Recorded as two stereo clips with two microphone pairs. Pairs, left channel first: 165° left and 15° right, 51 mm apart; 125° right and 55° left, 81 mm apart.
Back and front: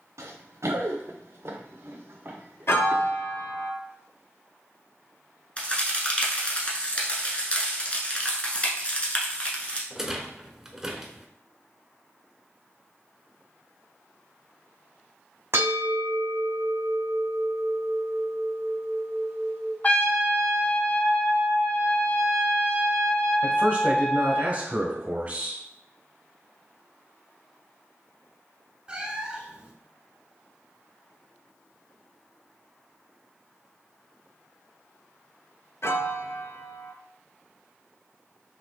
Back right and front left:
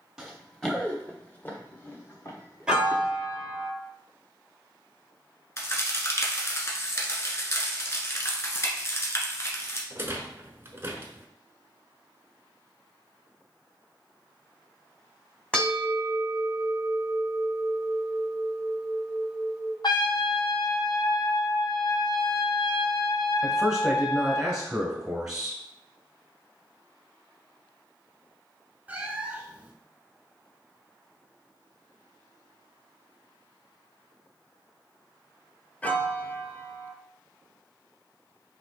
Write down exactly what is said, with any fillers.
At first I did not ask her, of course.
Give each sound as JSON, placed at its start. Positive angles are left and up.
{"t": 0.2, "sound": "running footsteps", "azimuth_deg": -30, "distance_m": 1.3}
{"t": 2.7, "sound": "a piano", "azimuth_deg": 135, "distance_m": 0.9}
{"t": 5.6, "sound": "a crack", "azimuth_deg": -150, "distance_m": 1.2}
{"t": 9.9, "sound": "a rattle", "azimuth_deg": 55, "distance_m": 0.7}
{"t": 15.5, "sound": "a bell", "azimuth_deg": -50, "distance_m": 2.0}
{"t": 19.8, "sound": "a trumpet", "azimuth_deg": -140, "distance_m": 0.9}
{"t": 23.4, "sound": "a man speaking", "azimuth_deg": -15, "distance_m": 1.1}
{"t": 28.9, "sound": "a cat meowing", "azimuth_deg": 15, "distance_m": 0.8}
{"t": 35.8, "sound": "a piano", "azimuth_deg": 170, "distance_m": 0.5}